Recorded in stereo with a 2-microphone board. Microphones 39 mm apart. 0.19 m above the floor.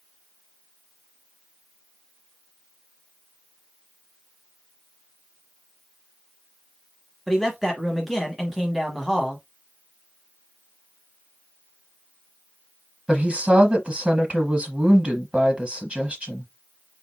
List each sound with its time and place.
7.3 s a man speaking: centre (ahead or behind), 1.1 m
13.1 s a woman speaking: 30° right (ahead or behind), 1.1 m